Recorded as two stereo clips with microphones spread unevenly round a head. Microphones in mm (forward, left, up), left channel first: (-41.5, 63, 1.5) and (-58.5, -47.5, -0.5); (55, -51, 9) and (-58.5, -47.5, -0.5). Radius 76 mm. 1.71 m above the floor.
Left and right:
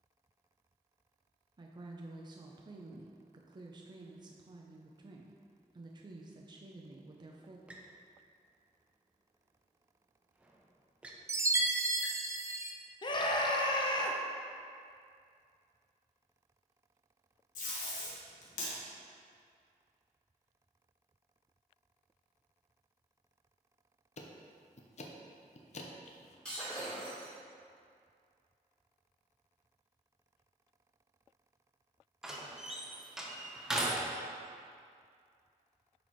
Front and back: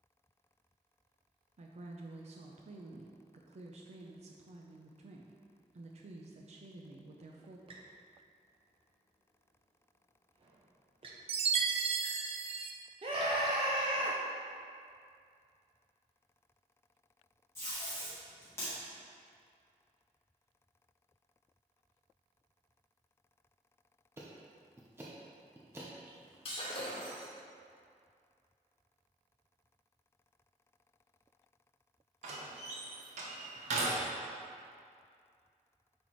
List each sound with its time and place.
1.6 s a woman speaking: 150° right, 0.6 m
7.7 s a squeak: 175° right, 0.7 m
11.3 s a chime: 160° right, 0.6 m
13.0 s a scream: 120° left, 0.5 m
17.6 s tape being pulled: 70° left, 1.6 m
24.2 s ticking: 100° left, 0.6 m
26.4 s breaking glass: straight ahead, 2.0 m
32.2 s a door slam: 175° left, 0.9 m